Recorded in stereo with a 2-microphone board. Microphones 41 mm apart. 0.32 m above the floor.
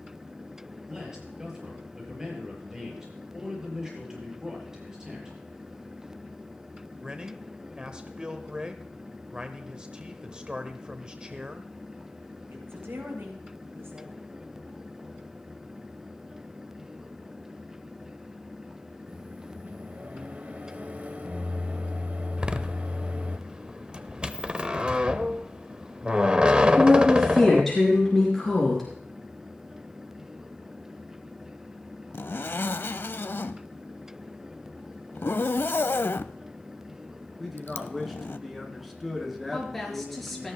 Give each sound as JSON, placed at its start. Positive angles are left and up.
{"t": 0.9, "sound": "a man speaking", "side_deg": -15, "distance_m": 8.0}
{"t": 7.0, "sound": "a man speaking", "side_deg": -25, "distance_m": 0.9}
{"t": 12.5, "sound": "a woman speaking", "side_deg": -70, "distance_m": 7.5}
{"t": 19.1, "sound": "a microwave", "side_deg": -40, "distance_m": 1.3}
{"t": 22.4, "sound": "a door slam", "side_deg": -25, "distance_m": 0.8}
{"t": 26.6, "sound": "a woman speaking", "side_deg": 10, "distance_m": 5.0}
{"t": 32.1, "sound": "a zipper", "side_deg": 65, "distance_m": 0.6}
{"t": 37.4, "sound": "a man speaking", "side_deg": 0, "distance_m": 3.5}
{"t": 39.5, "sound": "a woman speaking", "side_deg": 5, "distance_m": 5.0}